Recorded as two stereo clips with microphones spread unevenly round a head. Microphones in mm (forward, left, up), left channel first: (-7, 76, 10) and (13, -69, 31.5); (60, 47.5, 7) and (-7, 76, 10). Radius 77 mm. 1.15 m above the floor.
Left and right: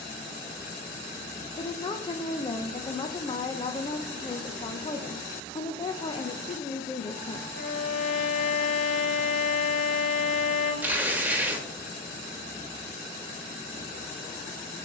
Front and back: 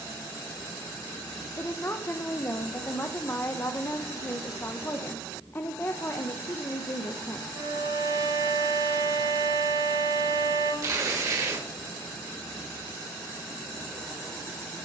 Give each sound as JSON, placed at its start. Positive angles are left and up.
{"t": 1.6, "sound": "a woman speaking", "azimuth_deg": 35, "distance_m": 0.7}
{"t": 7.5, "sound": "a violin", "azimuth_deg": 140, "distance_m": 4.0}
{"t": 10.8, "sound": "tearing paper", "azimuth_deg": -150, "distance_m": 1.2}